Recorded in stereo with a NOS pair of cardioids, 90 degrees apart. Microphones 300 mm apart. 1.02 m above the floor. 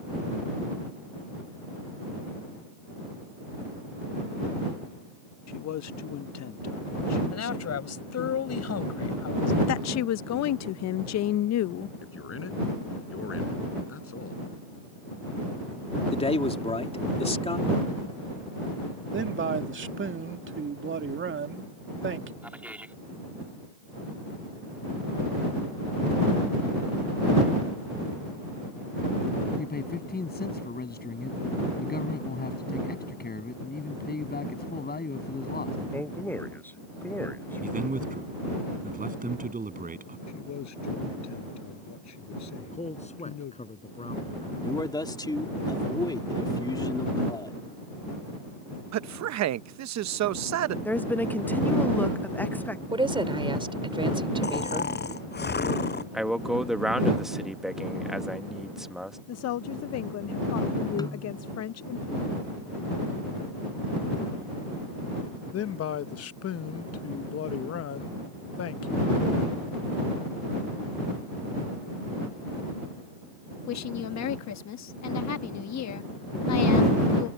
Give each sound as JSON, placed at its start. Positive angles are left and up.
{"t": 5.5, "sound": "a man speaking", "azimuth_deg": 65}
{"t": 7.3, "sound": "a man speaking", "azimuth_deg": 60}
{"t": 9.7, "sound": "a woman speaking", "azimuth_deg": 65}
{"t": 12.0, "sound": "a man speaking", "azimuth_deg": 50}
{"t": 16.1, "sound": "a man speaking", "azimuth_deg": 20}
{"t": 19.1, "sound": "a man speaking", "azimuth_deg": -40}
{"t": 22.4, "sound": "a man speaking", "azimuth_deg": -5}
{"t": 29.6, "sound": "a man speaking", "azimuth_deg": 30}
{"t": 35.9, "sound": "a man speaking", "azimuth_deg": 5}
{"t": 37.6, "sound": "a man speaking", "azimuth_deg": -30}
{"t": 40.3, "sound": "a man speaking", "azimuth_deg": 65}
{"t": 42.6, "sound": "a man speaking", "azimuth_deg": 20}
{"t": 44.6, "sound": "a man speaking", "azimuth_deg": 15}
{"t": 48.9, "sound": "a man speaking", "azimuth_deg": -70}
{"t": 50.9, "sound": "a woman speaking", "azimuth_deg": 5}
{"t": 52.9, "sound": "a woman speaking", "azimuth_deg": -15}
{"t": 54.4, "sound": "snoring", "azimuth_deg": 35}
{"t": 56.1, "sound": "a man speaking", "azimuth_deg": 0}
{"t": 59.3, "sound": "a woman speaking", "azimuth_deg": 60}
{"t": 61.0, "sound": "a snare drum", "azimuth_deg": 15}
{"t": 65.5, "sound": "a man speaking", "azimuth_deg": 50}
{"t": 73.7, "sound": "a woman speaking", "azimuth_deg": 65}